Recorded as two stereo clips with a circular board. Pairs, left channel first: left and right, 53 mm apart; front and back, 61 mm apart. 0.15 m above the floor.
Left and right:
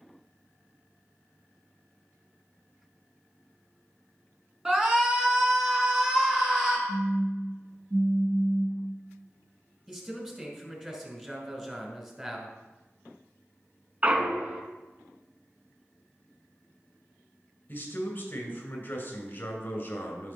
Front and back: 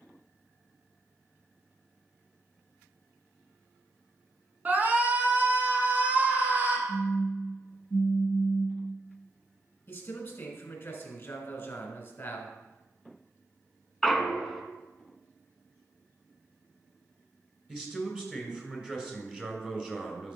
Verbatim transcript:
He still abstained from addressing Jean Valjean as thou. He still abstained from addressing Jean Valjean as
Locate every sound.
4.7 s a shout: 160° right, 1.5 m
6.9 s a phone buzzing: 85° right, 1.6 m
9.9 s a man speaking: 30° right, 1.8 m
14.0 s a clunk: 85° right, 0.8 m
17.7 s a man speaking: 115° left, 2.0 m